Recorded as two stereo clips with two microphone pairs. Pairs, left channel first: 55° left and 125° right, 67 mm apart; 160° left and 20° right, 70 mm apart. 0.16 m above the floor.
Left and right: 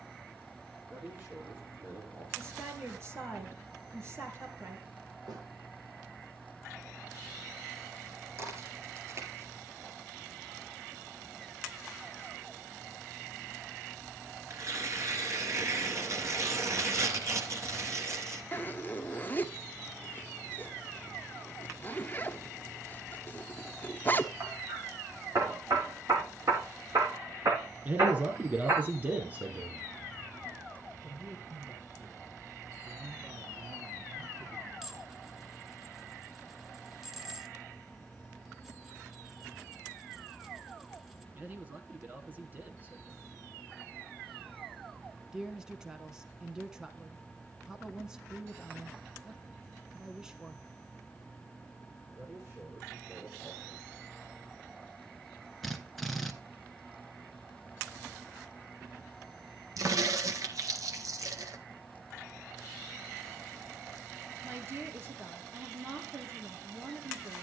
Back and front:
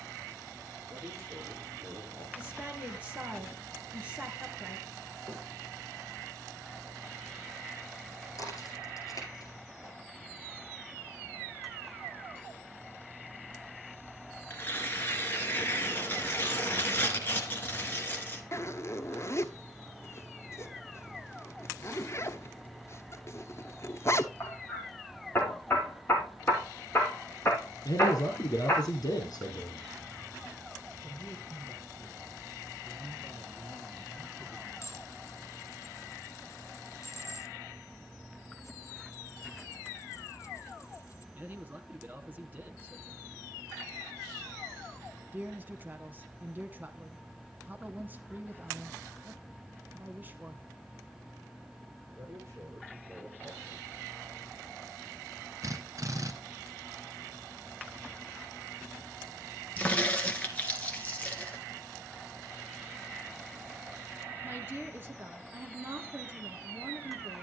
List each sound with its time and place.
0.9 s a man speaking: 70° right, 5.5 m
2.4 s a woman speaking: 85° right, 3 m
5.3 s a snare drum: 125° right, 7.5 m
8.3 s a crack: 165° right, 7.5 m
14.5 s tearing paper: 145° right, 2 m
18.5 s a zipper: 115° left, 0.8 m
24.4 s hammering: 145° right, 3 m
27.9 s a man speaking: straight behind, 3 m
31.0 s a man speaking: 120° right, 4 m
34.8 s dishes clattering: 150° left, 1.2 m
41.4 s a man speaking: 70° right, 1.4 m
45.3 s a man speaking: 50° right, 1.1 m
52.2 s a man speaking: 75° right, 7.5 m
55.6 s a drill: 30° right, 1.2 m
59.8 s a crack: 135° right, 1.6 m
64.4 s a woman speaking: 75° right, 2.5 m